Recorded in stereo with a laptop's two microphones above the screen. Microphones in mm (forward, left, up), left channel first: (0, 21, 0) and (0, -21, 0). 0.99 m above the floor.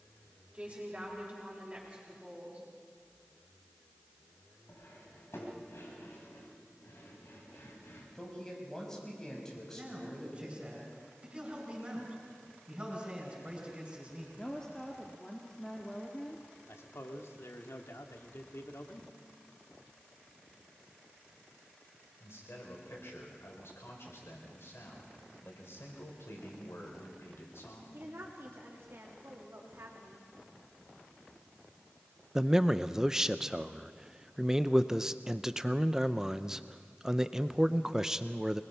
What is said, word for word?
Jason damage on the next revolt. Toki at once began to explore now, the she said, if you'll help me mount. He held his hands braced against his knees. Knowest thou that once mad well again? I suppose there is no doubt that you did leave it open? Instead of a picture, I was conscious then of sound, like a single pleading word repeated softly. He did not seem to understand fully what was happening. The memory of those ships, however, remained with us and determined our minds on the important question where the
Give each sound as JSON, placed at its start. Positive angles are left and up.
{"t": 0.5, "sound": "a woman speaking", "side_deg": -20, "distance_m": 4.0}
{"t": 4.7, "sound": "cutlery clinking", "side_deg": 80, "distance_m": 4.5}
{"t": 8.2, "sound": "a man speaking", "side_deg": 10, "distance_m": 6.0}
{"t": 9.8, "sound": "a man speaking", "side_deg": -20, "distance_m": 4.5}
{"t": 14.4, "sound": "a woman speaking", "side_deg": 15, "distance_m": 1.9}
{"t": 16.7, "sound": "a man speaking", "side_deg": 75, "distance_m": 1.8}
{"t": 22.2, "sound": "a man speaking", "side_deg": 70, "distance_m": 4.5}
{"t": 27.9, "sound": "a woman speaking", "side_deg": -65, "distance_m": 2.5}
{"t": 32.4, "sound": "a man speaking", "side_deg": -10, "distance_m": 0.5}